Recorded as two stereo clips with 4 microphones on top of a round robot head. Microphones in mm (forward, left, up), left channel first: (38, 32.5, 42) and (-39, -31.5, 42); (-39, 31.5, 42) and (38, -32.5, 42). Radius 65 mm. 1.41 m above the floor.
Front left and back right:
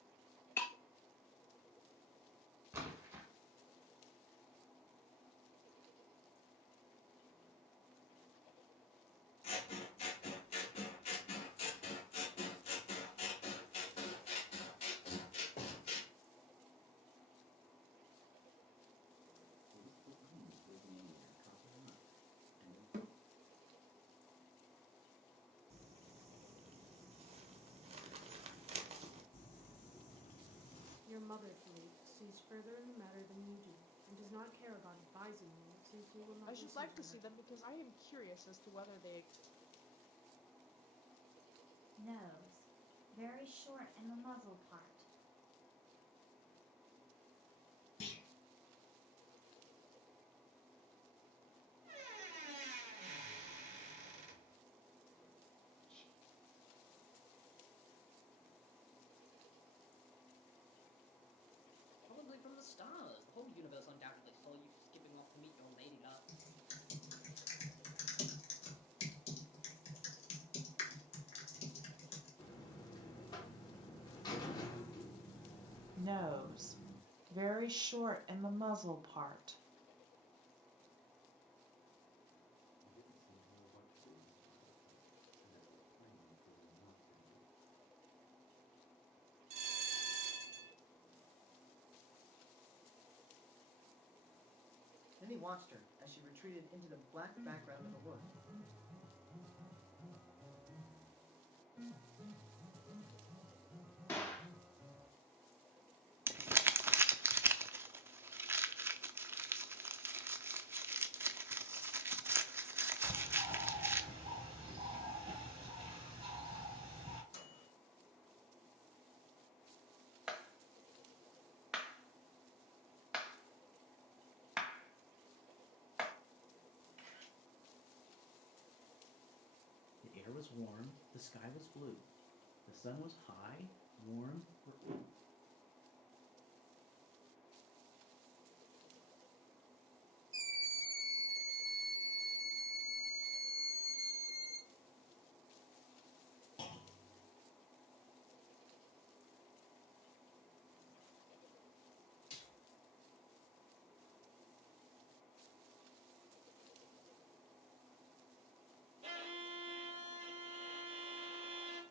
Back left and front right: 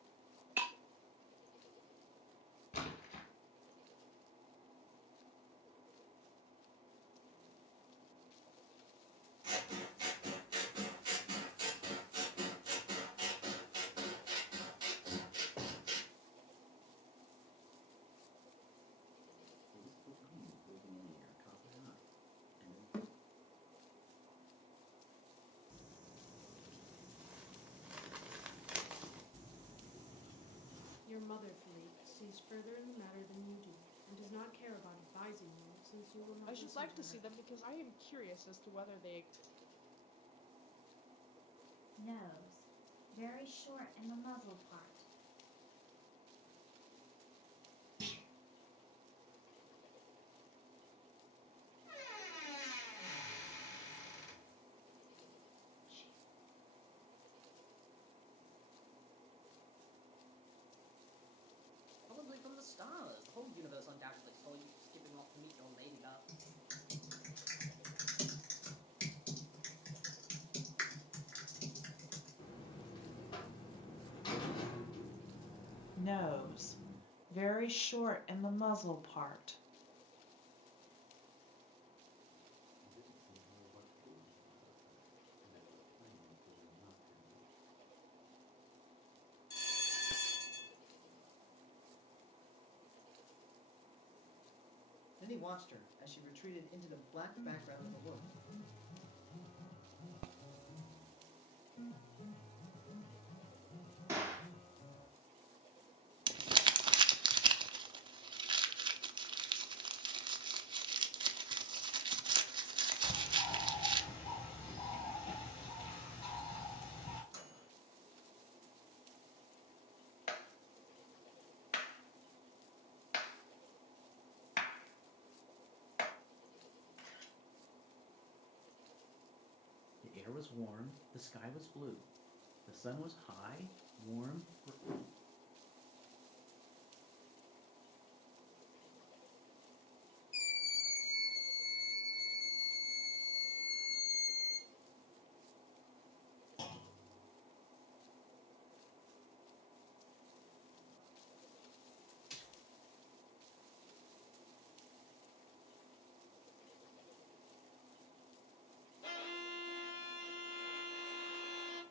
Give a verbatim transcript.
Your mother, Philippe, sees further in the matter than you do, and does not care about advising you, since you will not I should like to, to see them because I am curious as to whether they exist. Nose. Very short in the muzzle part. Probably from the stars. The whole universe undoubtedly saw you skipping off to meet your lady love. Nose. Very short in the muzzle part. Then he watched her as she retreated into the black background of the wood. The air was warm, the sky was blue. The sun was high, warm,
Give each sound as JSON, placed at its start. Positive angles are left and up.
{"t": 0.6, "sound": "breaking glass", "azimuth_deg": 0, "distance_m": 0.6}
{"t": 2.7, "sound": "a splash", "azimuth_deg": 155, "distance_m": 2.0}
{"t": 9.4, "sound": "scissors", "azimuth_deg": 10, "distance_m": 1.1}
{"t": 15.6, "sound": "a thud", "azimuth_deg": 40, "distance_m": 3.0}
{"t": 19.7, "sound": "a man speaking", "azimuth_deg": -135, "distance_m": 2.5}
{"t": 22.9, "sound": "a thud", "azimuth_deg": -140, "distance_m": 1.2}
{"t": 25.7, "sound": "crumpling", "azimuth_deg": -120, "distance_m": 1.1}
{"t": 29.3, "sound": "crumpling", "azimuth_deg": 15, "distance_m": 3.0}
{"t": 31.1, "sound": "a woman speaking", "azimuth_deg": 155, "distance_m": 0.8}
{"t": 36.5, "sound": "a woman speaking", "azimuth_deg": 95, "distance_m": 0.5}
{"t": 39.3, "sound": "scissors", "azimuth_deg": 75, "distance_m": 1.5}
{"t": 42.0, "sound": "a woman speaking", "azimuth_deg": 140, "distance_m": 1.1}
{"t": 48.0, "sound": "a clunk", "azimuth_deg": 15, "distance_m": 2.5}
{"t": 51.9, "sound": "a squeak", "azimuth_deg": -160, "distance_m": 3.0}
{"t": 55.9, "sound": "whispering", "azimuth_deg": 125, "distance_m": 1.6}
{"t": 62.1, "sound": "a man speaking", "azimuth_deg": 25, "distance_m": 0.9}
{"t": 66.3, "sound": "typing on a keyboard", "azimuth_deg": 65, "distance_m": 2.0}
{"t": 72.4, "sound": "a buzzer", "azimuth_deg": 90, "distance_m": 1.6}
{"t": 76.0, "sound": "a woman speaking", "azimuth_deg": 170, "distance_m": 1.0}
{"t": 82.8, "sound": "a man speaking", "azimuth_deg": 40, "distance_m": 2.5}
{"t": 89.5, "sound": "a bell", "azimuth_deg": -160, "distance_m": 3.0}
{"t": 95.2, "sound": "a man speaking", "azimuth_deg": 150, "distance_m": 1.5}
{"t": 97.3, "sound": "a piano", "azimuth_deg": 150, "distance_m": 0.8}
{"t": 104.1, "sound": "a gunshot", "azimuth_deg": -5, "distance_m": 1.0}
{"t": 106.3, "sound": "crumpling", "azimuth_deg": -75, "distance_m": 0.6}
{"t": 113.0, "sound": "a bird", "azimuth_deg": 180, "distance_m": 3.5}
{"t": 117.3, "sound": "a microwave", "azimuth_deg": 20, "distance_m": 2.5}
{"t": 120.3, "sound": "a clap", "azimuth_deg": 140, "distance_m": 1.2}
{"t": 127.0, "sound": "a camera shutter", "azimuth_deg": -160, "distance_m": 3.0}
{"t": 130.0, "sound": "a man speaking", "azimuth_deg": 45, "distance_m": 0.7}
{"t": 134.8, "sound": "a whoosh", "azimuth_deg": -140, "distance_m": 1.3}
{"t": 140.3, "sound": "a scream", "azimuth_deg": 160, "distance_m": 1.5}
{"t": 146.6, "sound": "a clunk", "azimuth_deg": 85, "distance_m": 0.9}
{"t": 152.3, "sound": "a splash", "azimuth_deg": 45, "distance_m": 1.1}
{"t": 159.0, "sound": "a violin", "azimuth_deg": -165, "distance_m": 2.0}